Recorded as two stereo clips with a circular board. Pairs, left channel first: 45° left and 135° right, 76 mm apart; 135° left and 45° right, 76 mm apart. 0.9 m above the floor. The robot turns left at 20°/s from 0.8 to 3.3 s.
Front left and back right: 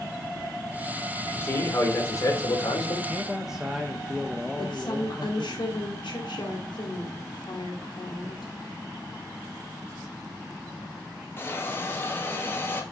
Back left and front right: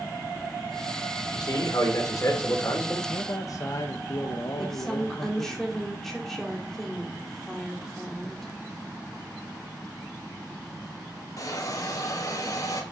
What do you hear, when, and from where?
1.2 s a man speaking: 110° left, 2.5 m; by 3.0 s 75° left, 2.5 m
3.1 s a man speaking: 145° left, 0.7 m; by 5.6 s 140° left, 0.7 m
4.6 s a woman speaking: 50° left, 2 m
11.4 s a hiss: 100° left, 1.4 m